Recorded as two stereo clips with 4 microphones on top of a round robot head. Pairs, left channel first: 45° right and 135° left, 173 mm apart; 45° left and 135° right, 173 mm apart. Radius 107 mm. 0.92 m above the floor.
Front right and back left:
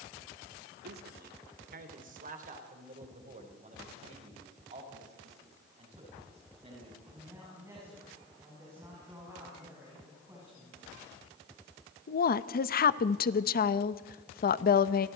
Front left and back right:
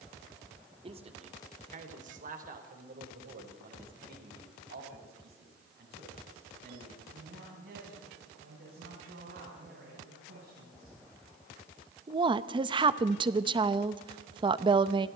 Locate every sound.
0.8 s a man speaking: 165° left, 2 m; by 7.0 s 165° right, 8 m
7.1 s a man speaking: 150° right, 9 m
12.1 s a woman speaking: 75° right, 0.8 m